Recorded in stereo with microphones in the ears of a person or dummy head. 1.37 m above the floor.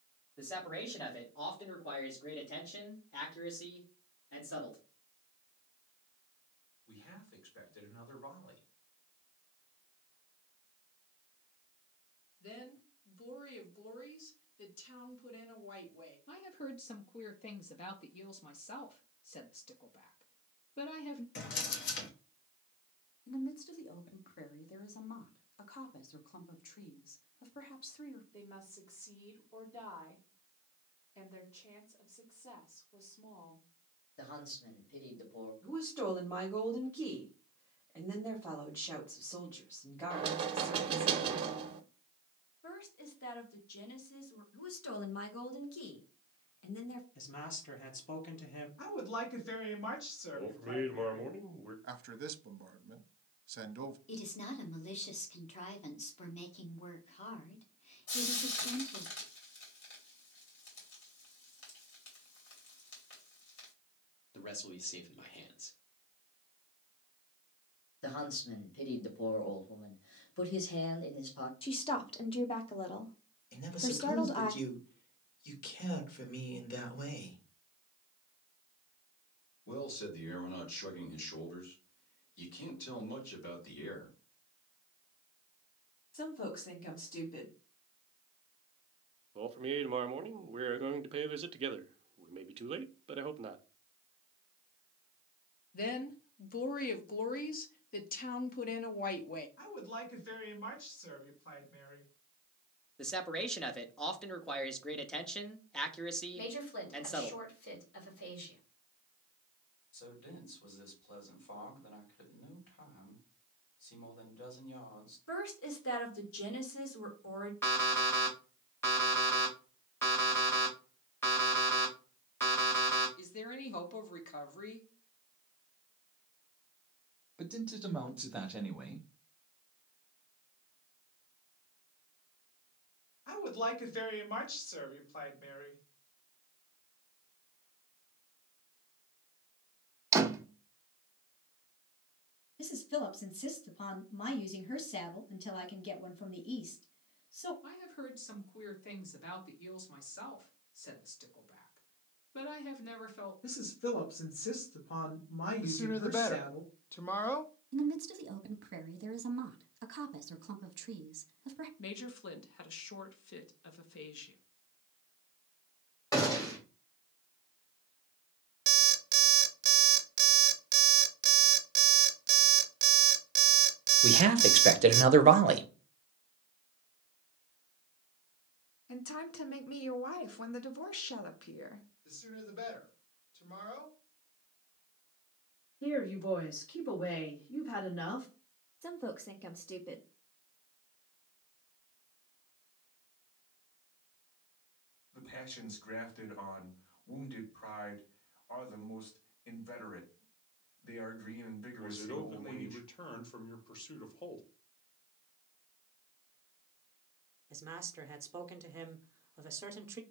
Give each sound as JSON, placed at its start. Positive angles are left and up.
{"t": 0.4, "sound": "a man speaking", "side_deg": 5, "distance_m": 1.5}
{"t": 6.9, "sound": "a man speaking", "side_deg": 75, "distance_m": 2.5}
{"t": 12.4, "sound": "a woman speaking", "side_deg": 80, "distance_m": 2.0}
{"t": 16.3, "sound": "a woman speaking", "side_deg": 40, "distance_m": 0.7}
{"t": 21.4, "sound": "a drawer", "side_deg": 60, "distance_m": 1.2}
{"t": 23.3, "sound": "a woman speaking", "side_deg": 45, "distance_m": 0.9}
{"t": 28.3, "sound": "a woman speaking", "side_deg": 35, "distance_m": 1.6}
{"t": 34.2, "sound": "a man speaking", "side_deg": 50, "distance_m": 2.0}
{"t": 35.6, "sound": "a woman speaking", "side_deg": 5, "distance_m": 1.5}
{"t": 40.1, "sound": "knocking", "side_deg": -30, "distance_m": 0.9}
{"t": 42.6, "sound": "a woman speaking", "side_deg": 60, "distance_m": 1.5}
{"t": 44.5, "sound": "a woman speaking", "side_deg": 85, "distance_m": 1.5}
{"t": 47.1, "sound": "a man speaking", "side_deg": 55, "distance_m": 1.3}
{"t": 48.8, "sound": "a woman speaking", "side_deg": 70, "distance_m": 1.8}
{"t": 50.4, "sound": "a man speaking", "side_deg": -5, "distance_m": 0.8}
{"t": 51.8, "sound": "a man speaking", "side_deg": -55, "distance_m": 0.7}
{"t": 54.1, "sound": "a woman speaking", "side_deg": 30, "distance_m": 0.9}
{"t": 58.1, "sound": "frying", "side_deg": 70, "distance_m": 2.5}
{"t": 64.3, "sound": "a man speaking", "side_deg": 30, "distance_m": 0.8}
{"t": 68.0, "sound": "a man speaking", "side_deg": 75, "distance_m": 1.6}
{"t": 71.6, "sound": "a woman speaking", "side_deg": 25, "distance_m": 0.6}
{"t": 73.5, "sound": "a man speaking", "side_deg": 60, "distance_m": 2.0}
{"t": 79.7, "sound": "a man speaking", "side_deg": 75, "distance_m": 2.5}
{"t": 86.1, "sound": "a woman speaking", "side_deg": 45, "distance_m": 2.0}
{"t": 89.3, "sound": "a man speaking", "side_deg": -30, "distance_m": 0.6}
{"t": 95.7, "sound": "a woman speaking", "side_deg": 45, "distance_m": 0.7}
{"t": 99.6, "sound": "a woman speaking", "side_deg": 65, "distance_m": 3.0}
{"t": 103.0, "sound": "a man speaking", "side_deg": 5, "distance_m": 0.6}
{"t": 106.3, "sound": "a woman speaking", "side_deg": 75, "distance_m": 2.5}
{"t": 109.9, "sound": "a man speaking", "side_deg": 70, "distance_m": 2.5}
{"t": 115.3, "sound": "a woman speaking", "side_deg": 85, "distance_m": 2.0}
{"t": 117.6, "sound": "an alarm clock", "side_deg": 10, "distance_m": 1.3}
{"t": 123.2, "sound": "a woman speaking", "side_deg": 50, "distance_m": 1.2}
{"t": 127.4, "sound": "a man speaking", "side_deg": -10, "distance_m": 0.9}
{"t": 133.3, "sound": "a woman speaking", "side_deg": 55, "distance_m": 2.0}
{"t": 140.1, "sound": "a door slam", "side_deg": -15, "distance_m": 0.7}
{"t": 142.6, "sound": "a woman speaking", "side_deg": 40, "distance_m": 1.8}
{"t": 147.6, "sound": "a woman speaking", "side_deg": 70, "distance_m": 2.0}
{"t": 153.4, "sound": "a woman speaking", "side_deg": 60, "distance_m": 1.2}
{"t": 155.6, "sound": "a woman speaking", "side_deg": 15, "distance_m": 0.6}
{"t": 157.7, "sound": "a woman speaking", "side_deg": -60, "distance_m": 0.7}
{"t": 161.8, "sound": "a woman speaking", "side_deg": 75, "distance_m": 0.9}
{"t": 166.1, "sound": "a gunshot", "side_deg": 15, "distance_m": 1.6}
{"t": 168.7, "sound": "an alarm clock", "side_deg": -45, "distance_m": 0.8}
{"t": 174.0, "sound": "a man speaking", "side_deg": -35, "distance_m": 0.6}
{"t": 178.9, "sound": "a woman speaking", "side_deg": 70, "distance_m": 0.8}
{"t": 182.1, "sound": "a woman speaking", "side_deg": 70, "distance_m": 2.5}
{"t": 185.8, "sound": "a woman speaking", "side_deg": 80, "distance_m": 1.9}
{"t": 188.8, "sound": "a woman speaking", "side_deg": 15, "distance_m": 0.6}
{"t": 195.1, "sound": "a man speaking", "side_deg": 70, "distance_m": 2.5}
{"t": 201.8, "sound": "a man speaking", "side_deg": 30, "distance_m": 1.1}
{"t": 207.5, "sound": "a man speaking", "side_deg": -15, "distance_m": 0.8}